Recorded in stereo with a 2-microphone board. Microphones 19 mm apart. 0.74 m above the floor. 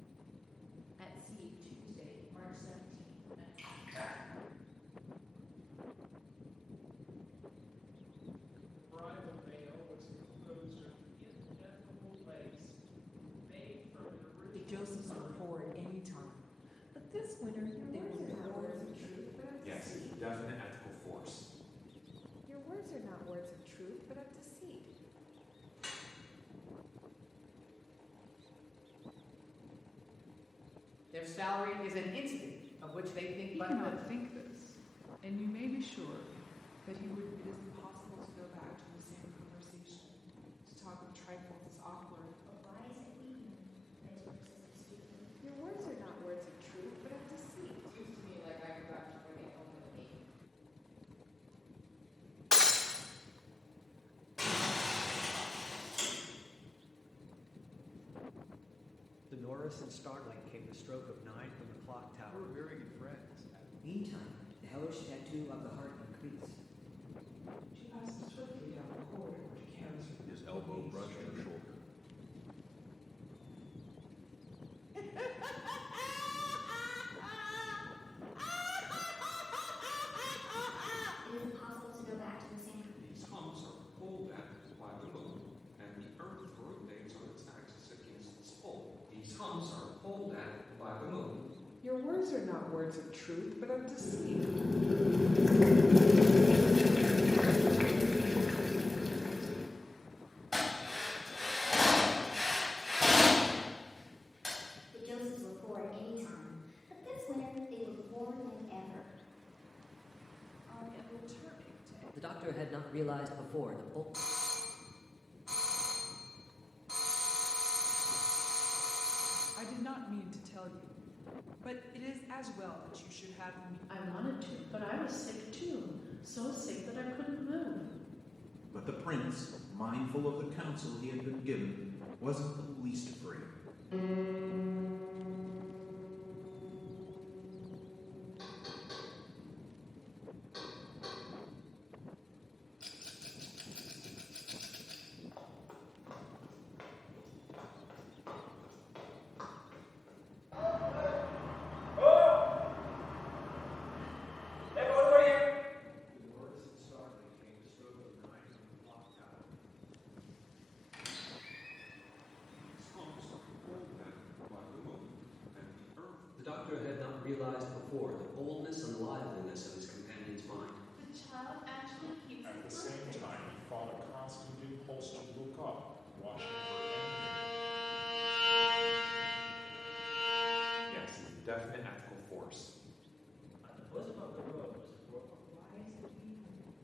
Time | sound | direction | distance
1.0 | a woman speaking | 25° right (ahead or behind) | 0.7 m
3.5 | dripping | 70° right (ahead or behind) | 2 m
8.8 | a woman speaking | 55° right (ahead or behind) | 1.7 m
14.5 | a woman speaking | 25° right (ahead or behind) | 0.8 m
17.8 | a woman speaking | centre (ahead or behind) | 1.0 m
19.6 | a man speaking | 5° left (ahead or behind) | 1.9 m
22.5 | a woman speaking | centre (ahead or behind) | 0.5 m
25.8 | dripping | 30° right (ahead or behind) | 1.5 m
31.1 | a man speaking | 30° right (ahead or behind) | 1.1 m
33.5 | a woman speaking | 45° left (ahead or behind) | 0.7 m
37.4 | a woman speaking | 55° right (ahead or behind) | 1.3 m
42.5 | a woman speaking | 30° right (ahead or behind) | 3.5 m
45.4 | a woman speaking | 40° left (ahead or behind) | 0.8 m
47.9 | a woman speaking | 50° right (ahead or behind) | 1.4 m
52.5 | breaking glass | 50° left (ahead or behind) | 0.7 m
54.4 | crumpling | 15° right (ahead or behind) | 3.5 m
59.3 | a man speaking | 45° right (ahead or behind) | 0.7 m
62.3 | a man speaking | centre (ahead or behind) | 0.5 m
63.8 | a man speaking | 20° left (ahead or behind) | 0.7 m
67.7 | a woman speaking | 60° right (ahead or behind) | 3 m
70.3 | a man speaking | 10° right (ahead or behind) | 0.7 m
74.9 | laughter | 10° left (ahead or behind) | 0.9 m
81.2 | a woman speaking | 70° right (ahead or behind) | 2.5 m
83.0 | a man speaking | 55° right (ahead or behind) | 1.8 m
89.1 | a man speaking | 75° right (ahead or behind) | 3.5 m
91.8 | a woman speaking | 45° right (ahead or behind) | 1.1 m
94.0 | boiling | 15° right (ahead or behind) | 0.6 m
100.5 | a drill | 5° right (ahead or behind) | 3 m
104.9 | a woman speaking | 65° right (ahead or behind) | 1.7 m
110.7 | a woman speaking | 5° left (ahead or behind) | 1.0 m
112.2 | a man speaking | 15° left (ahead or behind) | 0.8 m
114.1 | a doorbell | 35° right (ahead or behind) | 1.0 m
119.6 | a woman speaking | centre (ahead or behind) | 0.7 m
123.9 | a woman speaking | 50° right (ahead or behind) | 1.3 m
128.7 | a man speaking | 10° left (ahead or behind) | 0.7 m
133.9 | a piano | 30° right (ahead or behind) | 1.5 m
138.4 | knocking | 40° right (ahead or behind) | 3.5 m
142.8 | a rattle | 65° left (ahead or behind) | 0.7 m
145.3 | running footsteps | 60° right (ahead or behind) | 1.5 m
150.5 | a shout | 65° right (ahead or behind) | 2.5 m
156.1 | a man speaking | 50° right (ahead or behind) | 3.5 m
160.9 | a squeak | 5° right (ahead or behind) | 1.2 m
162.6 | a man speaking | 35° left (ahead or behind) | 0.8 m
166.4 | a man speaking | 60° right (ahead or behind) | 2 m
171.0 | a woman speaking | 65° right (ahead or behind) | 2.5 m
172.4 | a man speaking | 10° right (ahead or behind) | 1.4 m
176.4 | a violin | 50° right (ahead or behind) | 2.5 m
180.9 | a man speaking | 60° left (ahead or behind) | 0.9 m
183.6 | a man speaking | 15° left (ahead or behind) | 2.5 m
185.3 | a woman speaking | 65° right (ahead or behind) | 2.5 m